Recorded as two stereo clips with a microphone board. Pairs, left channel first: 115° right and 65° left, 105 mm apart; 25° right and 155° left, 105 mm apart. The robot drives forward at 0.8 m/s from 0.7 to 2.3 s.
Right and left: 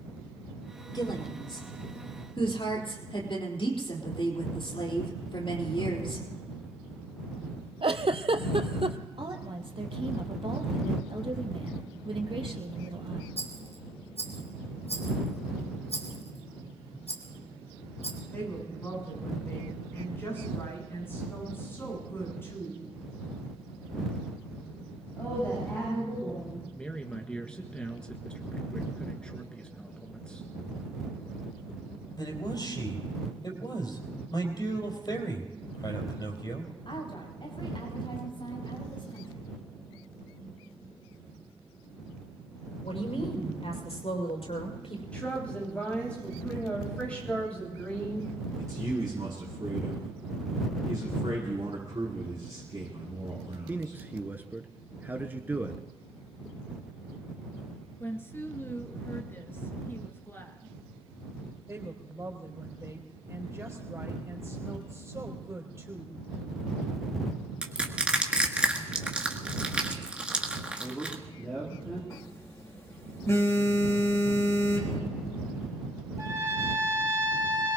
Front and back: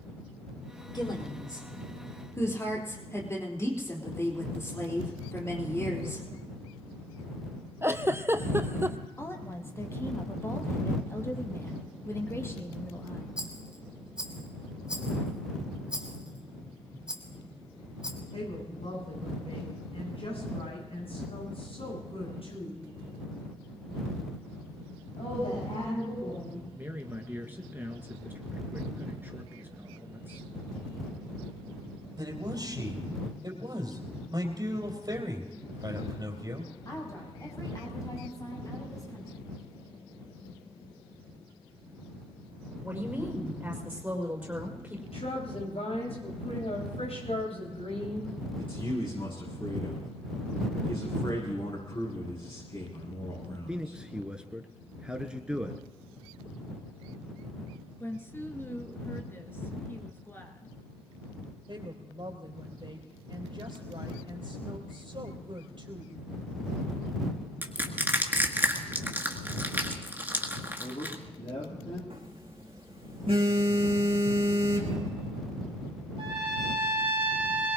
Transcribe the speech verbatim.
Gilligans, whose hearts had been in deep sympathy with the slave for many years. All at once there came up a bald-headed elderly man with ingratiating little eyes. They were lovely one day, and just right, and smelled so good too. Oh, that admirable woman. Mary, my dear, sit down, said Mister Pickwick, cutting short these compliments. Then it was she. It was. My dear little fairy, cried out Pinocchio. I'll drop every advertising sign out of this country. What do you mean? Asked the slow little turtle. Shrubs and vines were putting on fresh garbs of green. It's you he's most afraid of. He's afraid you won't approve of his escape on moral grounds. Phoenix, he whispered, how did you do it? When Sulu heard this, he was glad. They looked lovely when baby, and just right, and smelled so good too. Over, left,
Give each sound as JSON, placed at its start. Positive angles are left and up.
{"t": 0.9, "sound": "a woman speaking", "azimuth_deg": -65, "distance_m": 4.0}
{"t": 7.8, "sound": "a giggle", "azimuth_deg": 95, "distance_m": 0.7}
{"t": 9.2, "sound": "a woman speaking", "azimuth_deg": 40, "distance_m": 2.5}
{"t": 13.4, "sound": "a rattle", "azimuth_deg": -120, "distance_m": 2.5}
{"t": 18.3, "sound": "a woman speaking", "azimuth_deg": -45, "distance_m": 9.5}
{"t": 25.2, "sound": "a woman speaking", "azimuth_deg": -40, "distance_m": 9.5}
{"t": 26.8, "sound": "a man speaking", "azimuth_deg": -175, "distance_m": 1.4}
{"t": 32.2, "sound": "a man speaking", "azimuth_deg": -155, "distance_m": 4.0}
{"t": 36.9, "sound": "a woman speaking", "azimuth_deg": -75, "distance_m": 6.5}
{"t": 42.8, "sound": "a woman speaking", "azimuth_deg": -125, "distance_m": 6.0}
{"t": 45.1, "sound": "a woman speaking", "azimuth_deg": -35, "distance_m": 9.5}
{"t": 48.6, "sound": "a man speaking", "azimuth_deg": 15, "distance_m": 7.0}
{"t": 53.7, "sound": "a man speaking", "azimuth_deg": 95, "distance_m": 1.1}
{"t": 58.0, "sound": "a woman speaking", "azimuth_deg": -65, "distance_m": 1.7}
{"t": 61.7, "sound": "a woman speaking", "azimuth_deg": 130, "distance_m": 3.5}
{"t": 67.6, "sound": "crushing", "azimuth_deg": 130, "distance_m": 1.6}
{"t": 70.8, "sound": "a man speaking", "azimuth_deg": -20, "distance_m": 3.0}
{"t": 72.1, "sound": "a phone buzzing", "azimuth_deg": -175, "distance_m": 3.0}
{"t": 76.2, "sound": "a trumpet", "azimuth_deg": 130, "distance_m": 2.5}